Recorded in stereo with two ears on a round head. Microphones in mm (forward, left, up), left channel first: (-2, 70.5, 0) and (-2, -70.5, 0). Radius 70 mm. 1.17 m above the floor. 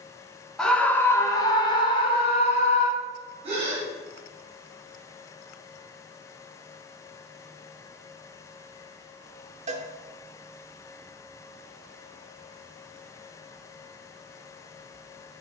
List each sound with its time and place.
0.6 s a scream: 5° left (ahead or behind), 1.2 m; by 2.9 s 45° left (ahead or behind), 1.7 m
3.4 s a gasp: 40° right (ahead or behind), 5.5 m
9.7 s a cowbell: 50° right (ahead or behind), 1.2 m